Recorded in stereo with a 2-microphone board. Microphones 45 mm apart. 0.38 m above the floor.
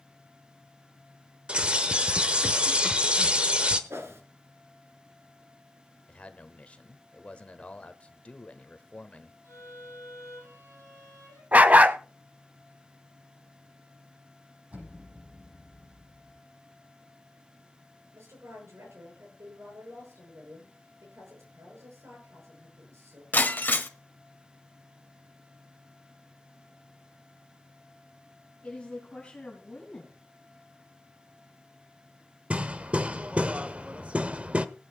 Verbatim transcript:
It had no mission. It wasn't at all out to do any reforming. Mister Brown's rhetoric had been rather lost on William, because its pearls of sarcasm had been so... It is a question of women.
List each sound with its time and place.
1.5 s a bird: 25° right (ahead or behind), 1.0 m
3.9 s a whoosh: 80° right, 1.7 m
6.1 s a man speaking: 25° left (ahead or behind), 1.1 m
9.4 s a violin: 85° right, 7.5 m
11.5 s a dog barking: 35° right (ahead or behind), 0.6 m
14.7 s an explosion: 35° right (ahead or behind), 8.5 m
18.1 s a woman speaking: 80° right, 8 m
23.3 s breaking glass: 45° left (ahead or behind), 1.1 m
28.6 s a woman speaking: 25° left (ahead or behind), 3.5 m
32.5 s hammering: 30° right (ahead or behind), 0.6 m